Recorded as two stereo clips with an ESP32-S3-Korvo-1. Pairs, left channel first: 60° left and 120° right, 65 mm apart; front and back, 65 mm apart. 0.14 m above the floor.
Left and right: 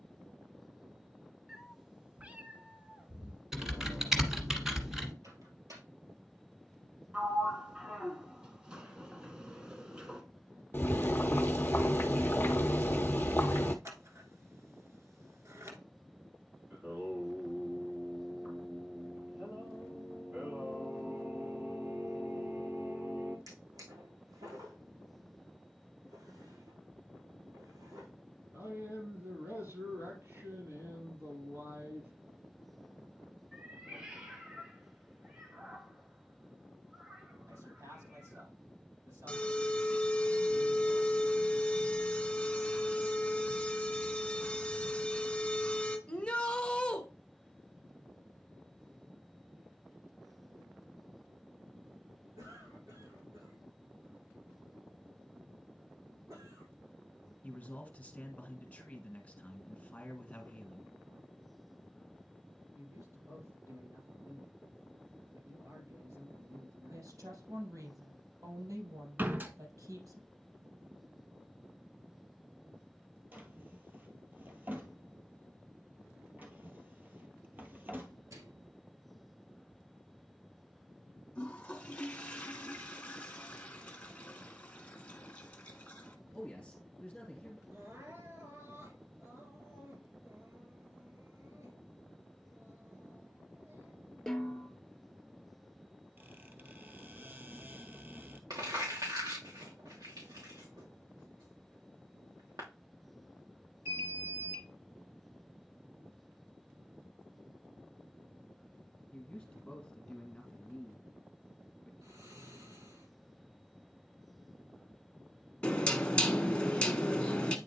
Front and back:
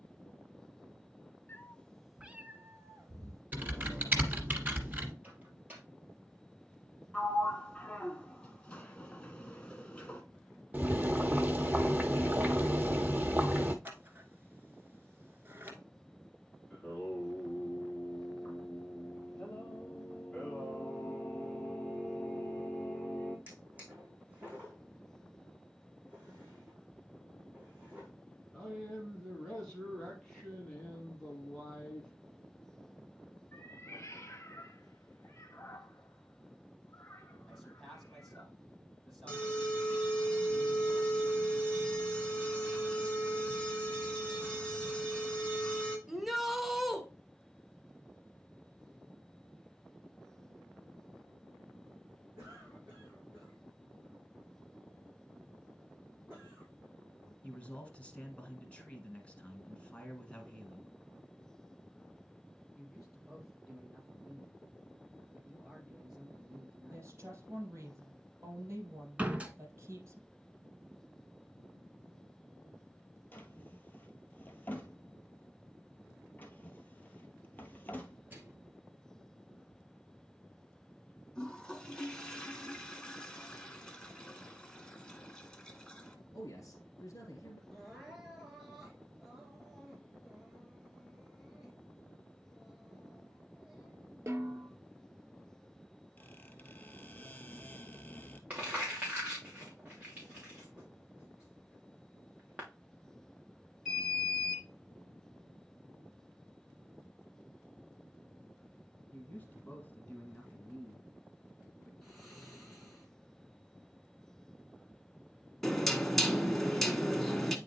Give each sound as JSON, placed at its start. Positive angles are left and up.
{"t": 1.5, "sound": "a cat meowing", "azimuth_deg": -40, "distance_m": 0.8}
{"t": 3.5, "sound": "typing on a keyboard", "azimuth_deg": 165, "distance_m": 1.6}
{"t": 5.2, "sound": "a microwave", "azimuth_deg": -120, "distance_m": 2.5}
{"t": 7.1, "sound": "a sliding door", "azimuth_deg": -60, "distance_m": 1.0}
{"t": 10.7, "sound": "boiling", "azimuth_deg": 115, "distance_m": 0.8}
{"t": 13.8, "sound": "scissors", "azimuth_deg": -135, "distance_m": 1.1}
{"t": 16.7, "sound": "singing", "azimuth_deg": -70, "distance_m": 3.0}
{"t": 23.5, "sound": "a drawer", "azimuth_deg": -115, "distance_m": 4.5}
{"t": 28.5, "sound": "a man speaking", "azimuth_deg": -80, "distance_m": 4.0}
{"t": 33.5, "sound": "a cat meowing", "azimuth_deg": -50, "distance_m": 1.0}
{"t": 37.5, "sound": "a man speaking", "azimuth_deg": -85, "distance_m": 4.0}
{"t": 39.3, "sound": "an alarm", "azimuth_deg": 30, "distance_m": 2.0}
{"t": 46.1, "sound": "a shout", "azimuth_deg": 95, "distance_m": 1.1}
{"t": 52.4, "sound": "a cough", "azimuth_deg": -115, "distance_m": 5.5}
{"t": 57.4, "sound": "a man speaking", "azimuth_deg": 40, "distance_m": 1.3}
{"t": 62.7, "sound": "a man speaking", "azimuth_deg": -100, "distance_m": 3.5}
{"t": 66.9, "sound": "a woman speaking", "azimuth_deg": -135, "distance_m": 3.5}
{"t": 69.2, "sound": "a door slam", "azimuth_deg": -135, "distance_m": 0.9}
{"t": 73.3, "sound": "a drawer", "azimuth_deg": -65, "distance_m": 1.0}
{"t": 78.3, "sound": "a microwave", "azimuth_deg": -125, "distance_m": 2.0}
{"t": 81.3, "sound": "a toilet flushing", "azimuth_deg": 60, "distance_m": 1.1}
{"t": 86.3, "sound": "a man speaking", "azimuth_deg": -15, "distance_m": 2.5}
{"t": 87.7, "sound": "crying", "azimuth_deg": -95, "distance_m": 3.0}
{"t": 94.3, "sound": "a snare drum", "azimuth_deg": 140, "distance_m": 0.9}
{"t": 96.2, "sound": "a squeak", "azimuth_deg": -65, "distance_m": 0.7}
{"t": 98.5, "sound": "crumpling", "azimuth_deg": -115, "distance_m": 3.0}
{"t": 103.8, "sound": "an alarm", "azimuth_deg": -100, "distance_m": 2.5}
{"t": 109.1, "sound": "a man speaking", "azimuth_deg": 5, "distance_m": 1.8}
{"t": 112.0, "sound": "snoring", "azimuth_deg": -95, "distance_m": 5.0}
{"t": 115.6, "sound": "knocking", "azimuth_deg": 75, "distance_m": 0.8}